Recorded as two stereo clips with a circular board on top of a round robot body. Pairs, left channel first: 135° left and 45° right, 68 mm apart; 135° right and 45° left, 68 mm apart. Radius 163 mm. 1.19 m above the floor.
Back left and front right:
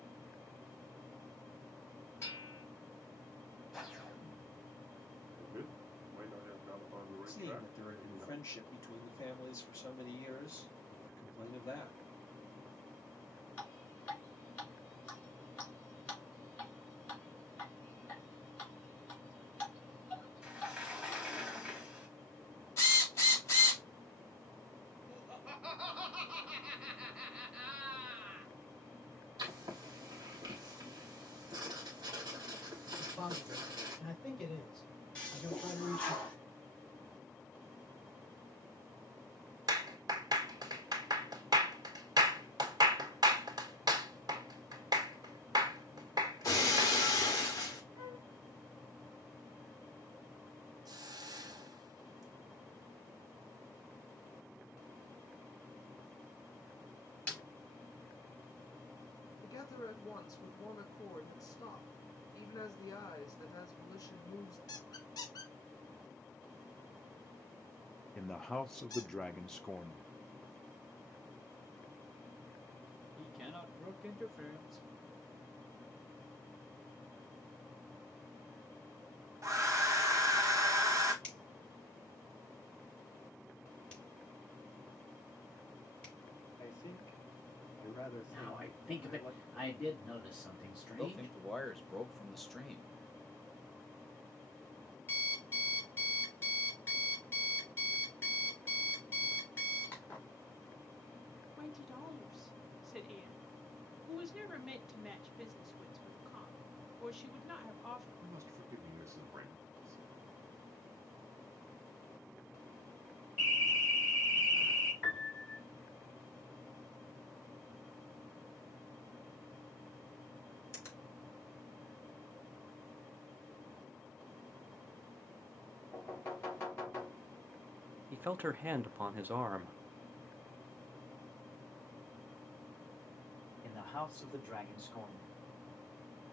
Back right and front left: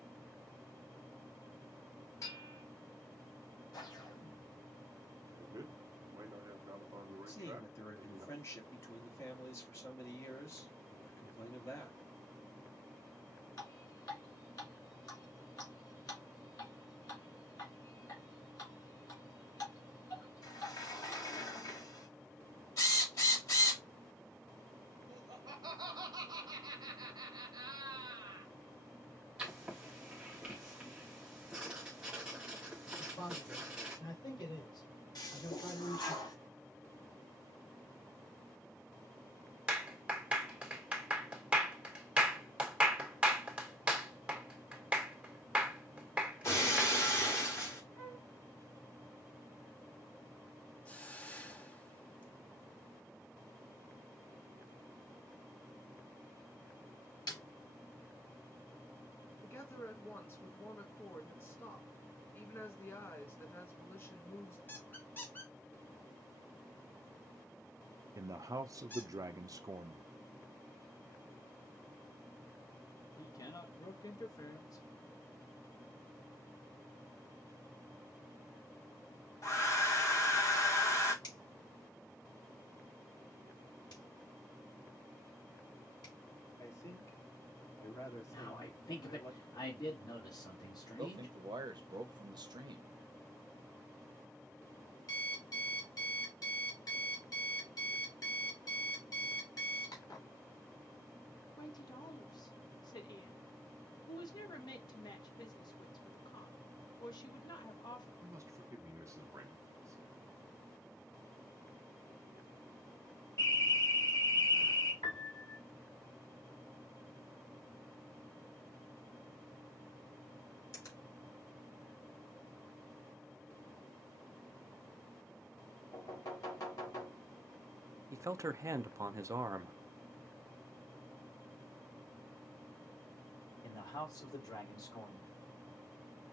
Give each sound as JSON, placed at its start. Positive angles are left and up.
{"t": 2.2, "sound": "a bell", "azimuth_deg": -165, "distance_m": 3.5}
{"t": 3.7, "sound": "a whoosh", "azimuth_deg": -135, "distance_m": 2.0}
{"t": 5.3, "sound": "a man speaking", "azimuth_deg": 5, "distance_m": 1.1}
{"t": 7.3, "sound": "a man speaking", "azimuth_deg": 175, "distance_m": 2.5}
{"t": 13.6, "sound": "dripping", "azimuth_deg": -160, "distance_m": 4.0}
{"t": 20.4, "sound": "a sliding door", "azimuth_deg": -120, "distance_m": 1.8}
{"t": 22.8, "sound": "a drill", "azimuth_deg": -175, "distance_m": 2.0}
{"t": 25.1, "sound": "laughter", "azimuth_deg": 30, "distance_m": 1.4}
{"t": 29.4, "sound": "writing", "azimuth_deg": -30, "distance_m": 1.1}
{"t": 33.0, "sound": "a man speaking", "azimuth_deg": -140, "distance_m": 2.5}
{"t": 35.1, "sound": "a toilet flushing", "azimuth_deg": -150, "distance_m": 2.0}
{"t": 39.7, "sound": "a clap", "azimuth_deg": -30, "distance_m": 1.5}
{"t": 46.4, "sound": "breaking glass", "azimuth_deg": 175, "distance_m": 0.9}
{"t": 48.0, "sound": "a flute", "azimuth_deg": -80, "distance_m": 0.9}
{"t": 50.9, "sound": "a hiss", "azimuth_deg": -65, "distance_m": 0.9}
{"t": 57.3, "sound": "a snare drum", "azimuth_deg": -155, "distance_m": 4.0}
{"t": 59.4, "sound": "a woman speaking", "azimuth_deg": 170, "distance_m": 1.6}
{"t": 64.7, "sound": "a squeak", "azimuth_deg": 165, "distance_m": 0.5}
{"t": 68.2, "sound": "a man speaking", "azimuth_deg": 55, "distance_m": 0.6}
{"t": 73.2, "sound": "a man speaking", "azimuth_deg": -135, "distance_m": 1.1}
{"t": 79.4, "sound": "a hair dryer", "azimuth_deg": -90, "distance_m": 0.7}
{"t": 81.2, "sound": "a finger snap", "azimuth_deg": -155, "distance_m": 4.0}
{"t": 86.6, "sound": "a man speaking", "azimuth_deg": 180, "distance_m": 3.0}
{"t": 88.3, "sound": "a man speaking", "azimuth_deg": -145, "distance_m": 2.0}
{"t": 91.0, "sound": "a man speaking", "azimuth_deg": 45, "distance_m": 0.9}
{"t": 95.1, "sound": "an alarm clock", "azimuth_deg": -165, "distance_m": 1.9}
{"t": 101.6, "sound": "a woman speaking", "azimuth_deg": -130, "distance_m": 1.5}
{"t": 108.2, "sound": "a man speaking", "azimuth_deg": 0, "distance_m": 1.3}
{"t": 113.4, "sound": "an alarm", "azimuth_deg": -170, "distance_m": 4.0}
{"t": 115.0, "sound": "a piano", "azimuth_deg": -150, "distance_m": 4.0}
{"t": 120.7, "sound": "a finger snap", "azimuth_deg": -175, "distance_m": 3.5}
{"t": 125.9, "sound": "knocking", "azimuth_deg": -165, "distance_m": 3.5}
{"t": 128.1, "sound": "a man speaking", "azimuth_deg": 10, "distance_m": 0.6}
{"t": 133.6, "sound": "a man speaking", "azimuth_deg": -160, "distance_m": 3.0}